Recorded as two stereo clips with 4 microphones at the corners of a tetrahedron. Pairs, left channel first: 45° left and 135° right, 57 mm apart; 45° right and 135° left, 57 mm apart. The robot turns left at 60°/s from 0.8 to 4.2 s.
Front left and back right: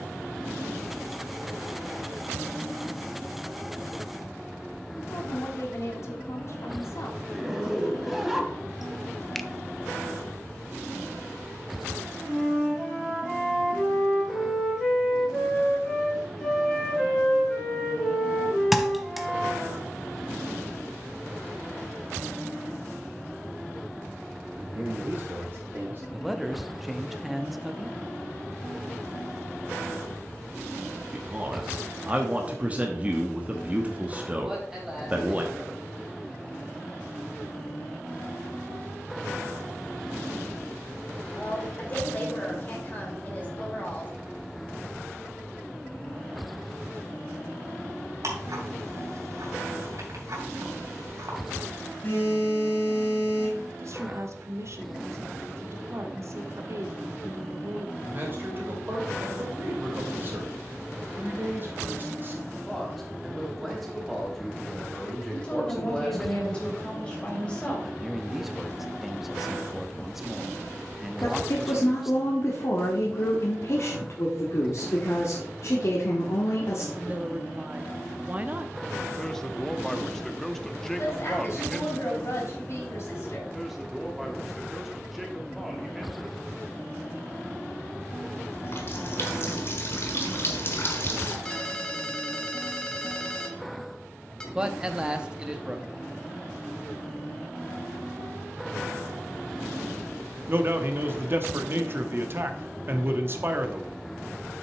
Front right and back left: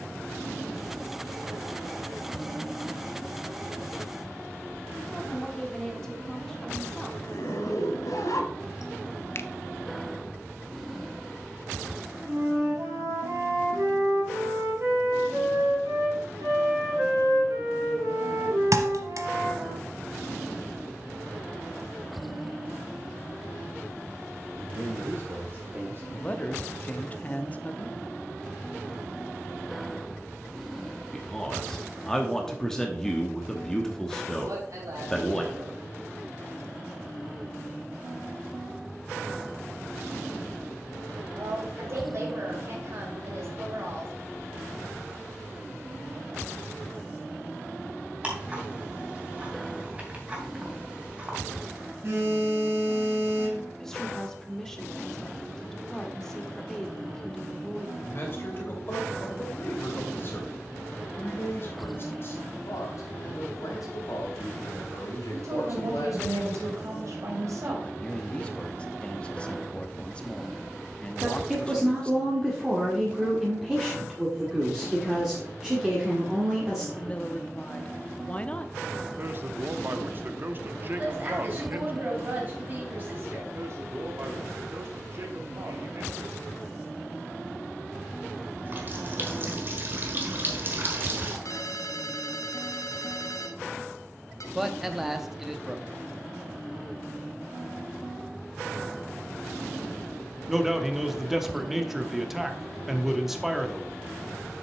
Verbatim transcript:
What we've been able to accomplish for himself. Letters change hands again. Because I want to present you with a beautiful stone that will. Well, a day laborer can't come in his overalls. Mister has permission at this moment to depart and seek for aid in the kingdom of Orla. Master took a part of the labor of the circuit. Three days, for instance. But in the plans of apology, he can arrange a He told them what he had been able to accomplish for himself. On hearing these words, Denzil set forth once more, and But walked it was not long before he grew impatient with the goose because she gave him only a... Sibylla replied, "Why not? There's the door by which the ghost of Jacob Marley entered. She owed her a grudge for being her sister. There's the door by which the ghost of Jacob Marley entered. But at last it is broken. No doubt he knows the desperate nature of the attack and would inspire them.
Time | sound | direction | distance
5.0 | a woman speaking | 35° left | 1.5 m
7.2 | a zipper | 50° right | 1.1 m
9.3 | a finger snap | 40° right | 0.5 m
12.3 | a flute | 130° left | 4 m
18.7 | a thud | 140° left | 0.8 m
24.6 | a man speaking | 175° left | 1.3 m
26.1 | a man speaking | 50° right | 0.6 m
31.1 | a man speaking | 115° right | 1.0 m
34.4 | a man speaking | 140° left | 4.5 m
41.4 | a woman speaking | 105° left | 3 m
48.2 | ticking | 155° right | 2.5 m
52.0 | a phone buzzing | 95° left | 3.5 m
53.8 | a woman speaking | 125° right | 1.3 m
58.0 | a man speaking | 90° right | 3 m
62.5 | a man speaking | 40° right | 2.5 m
65.3 | a woman speaking | 115° left | 2.5 m
67.8 | a man speaking | 60° right | 0.8 m
71.2 | a woman speaking | 60° left | 1.6 m
77.0 | a woman speaking | 95° right | 0.7 m
79.2 | a man speaking | 125° left | 0.8 m
81.0 | a woman speaking | 85° left | 5 m
83.5 | a man speaking | 140° left | 1.2 m
88.6 | a running tap | 85° left | 1.4 m
91.5 | a ringtone | 30° right | 1.1 m
94.5 | a man speaking | 155° right | 0.7 m
100.5 | a man speaking | 145° right | 0.9 m